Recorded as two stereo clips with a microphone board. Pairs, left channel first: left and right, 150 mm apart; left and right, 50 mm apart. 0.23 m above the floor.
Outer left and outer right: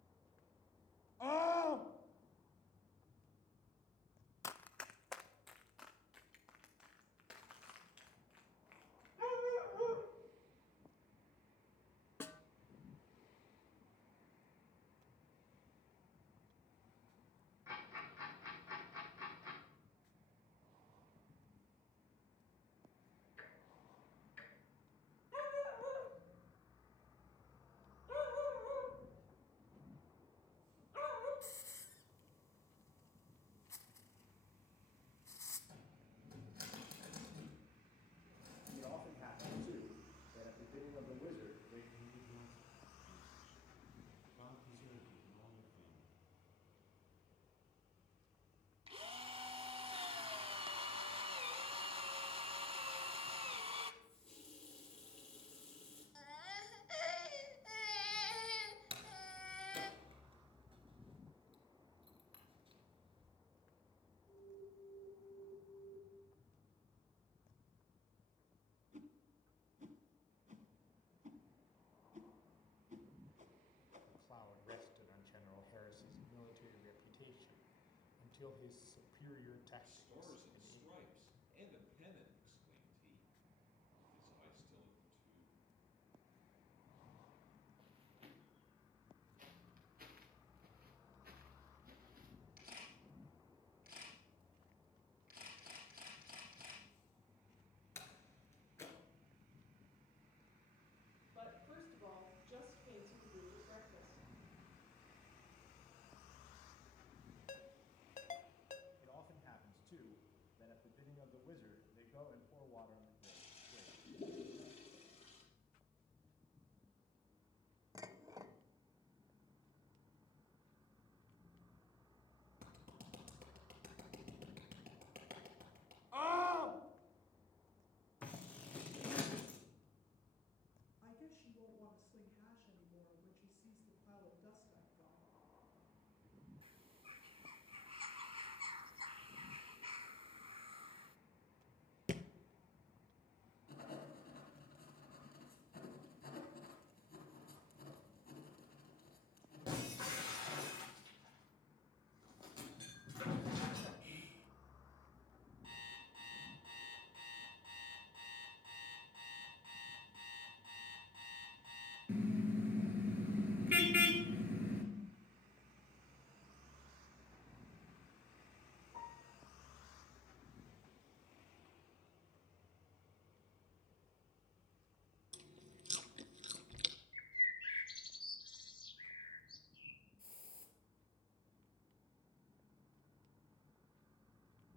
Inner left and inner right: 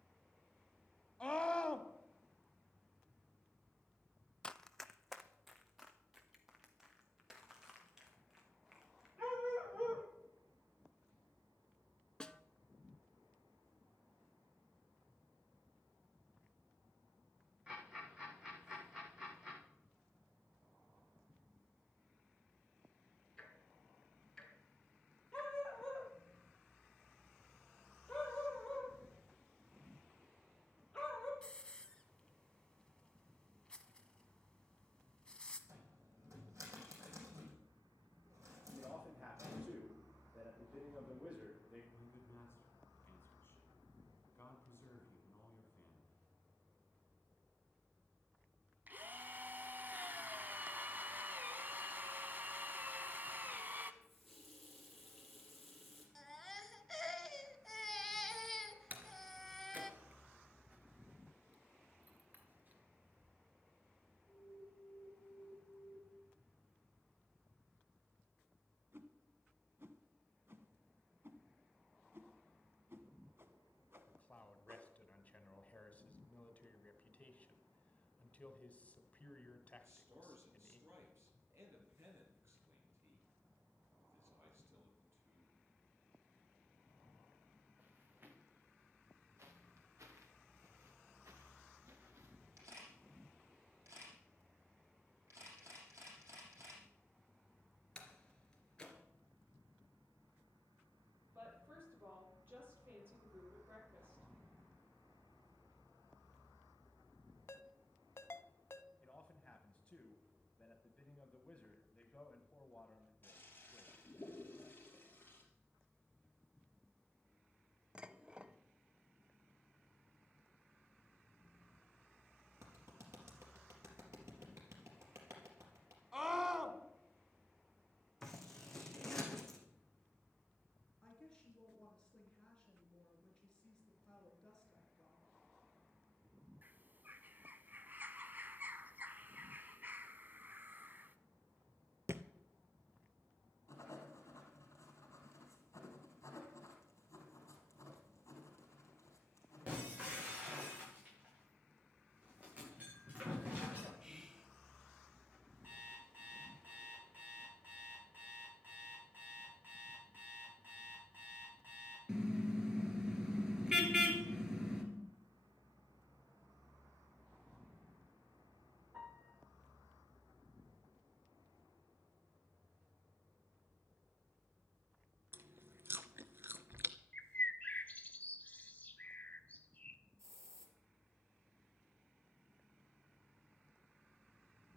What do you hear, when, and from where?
1.2 s a scream: 20° left (ahead or behind), 1.2 m
4.4 s running footsteps: 20° left (ahead or behind), 0.5 m; by 9.1 s 10° right (ahead or behind), 5 m
9.2 s a dog barking: 30° right (ahead or behind), 9 m
12.2 s a snare drum: 15° left (ahead or behind), 0.6 m
17.7 s ticking: 20° right (ahead or behind), 7.5 m
23.4 s ticking: 10° left (ahead or behind), 3 m
25.3 s a dog barking: 15° left (ahead or behind), 4 m
31.4 s a hiss: 20° left (ahead or behind), 1.3 m
35.7 s a cupboard door: 80° right, 6 m
38.8 s a man speaking: 25° right (ahead or behind), 8 m
41.9 s a man speaking: 50° left (ahead or behind), 2.5 m
48.9 s a drill: 35° right (ahead or behind), 0.9 m
54.0 s a running tap: 5° left (ahead or behind), 5 m
56.1 s a baby crying: 5° left (ahead or behind), 0.9 m
58.9 s a door slam: 35° right (ahead or behind), 2 m
64.3 s an alarm: 20° left (ahead or behind), 1.3 m
68.9 s a whoosh: 55° right (ahead or behind), 1.2 m
74.1 s a man speaking: 25° left (ahead or behind), 1.6 m
79.8 s a man speaking: 60° right (ahead or behind), 4.5 m
86.8 s footsteps: 25° right (ahead or behind), 5 m; by 92.4 s 65° right (ahead or behind), 4 m
92.6 s a camera shutter: 75° right (ahead or behind), 6 m
98.0 s a door slam: 20° left (ahead or behind), 2.5 m
101.3 s a woman speaking: 40° right (ahead or behind), 7 m
107.5 s a ringtone: 55° left (ahead or behind), 0.8 m
109.0 s a man speaking: 25° left (ahead or behind), 1.4 m
113.2 s a toilet flushing: 40° left (ahead or behind), 4.5 m
118.0 s dishes clattering: 25° right (ahead or behind), 0.7 m
122.6 s a clap: 75° right (ahead or behind), 3.5 m
126.1 s a scream: 15° right (ahead or behind), 1.5 m
128.2 s scissors: 10° left (ahead or behind), 3 m
131.0 s a woman speaking: 20° left (ahead or behind), 3.5 m
136.6 s a bird: 35° right (ahead or behind), 0.7 m
142.1 s a thud: 60° right (ahead or behind), 0.7 m
143.7 s writing: 75° left (ahead or behind), 3.5 m
149.7 s breaking glass: 30° right (ahead or behind), 8 m
154.0 s whispering: 15° right (ahead or behind), 0.9 m
155.6 s an alarm clock: 35° right (ahead or behind), 7 m
162.1 s a car horn: 10° right (ahead or behind), 2.5 m
168.9 s a piano: 40° right (ahead or behind), 9.5 m
175.3 s chewing: 50° right (ahead or behind), 0.7 m
177.1 s a bird: 30° left (ahead or behind), 1.0 m
180.2 s a hiss: 75° right (ahead or behind), 3 m